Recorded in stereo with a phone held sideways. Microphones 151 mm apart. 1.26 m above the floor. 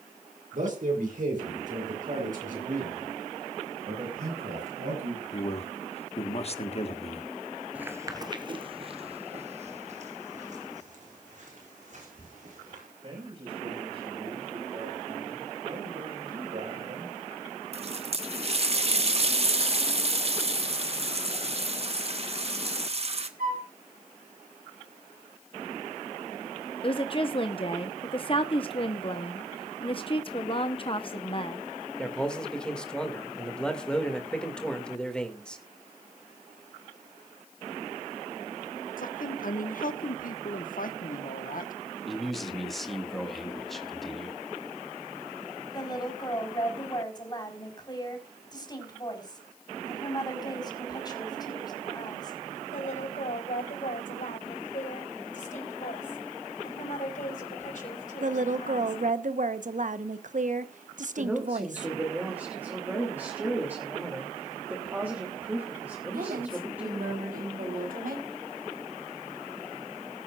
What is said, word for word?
Thus their behavior toward the pirates was agreeable. Although Pencroft argued we will we mustn't get away. It was a drizzling day, with a southeast wind blowing, and the streets were long troughs of mud. Their pulses became stronger, and the blood flowed in a quickened torrent through their veins. I mean, helping people and fighting and all that. It amuses me to see you grow angry, she continued. The little girl read the words aloud in a clear, distinct voice, and her mother gazed perpetually with tears in her eyes. The little girl read the words aloud in a clear, distinct voice. The little girl read the words aloud in a clear, distinct the voice. The note seems to have been lost in so very mysterious a manner that positive proof of his innocence will be murmured in bewilderment.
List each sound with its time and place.
0.5 s a man speaking: 60° right (ahead or behind), 4 m; by 5.2 s 65° right (ahead or behind), 7 m
5.3 s a man speaking: 45° left (ahead or behind), 1.4 m
7.8 s footsteps: 10° right (ahead or behind), 1.5 m; by 12.9 s 60° right (ahead or behind), 8 m
13.0 s a man speaking: 50° right (ahead or behind), 5 m
17.7 s a running tap: 45° right (ahead or behind), 1.4 m
23.4 s a flute: 80° right, 10 m
26.8 s a woman speaking: 35° left (ahead or behind), 0.9 m
32.0 s a man speaking: 5° left (ahead or behind), 2 m
39.0 s a woman speaking: 70° left (ahead or behind), 1.3 m
42.1 s a man speaking: centre (ahead or behind), 2.0 m
45.7 s a woman speaking: 30° left (ahead or behind), 4.5 m
52.7 s a woman speaking: 60° left (ahead or behind), 5.5 m
58.2 s a woman speaking: 60° right (ahead or behind), 1.0 m
61.2 s a woman speaking: 15° right (ahead or behind), 2.5 m
66.1 s a woman speaking: 75° right (ahead or behind), 4 m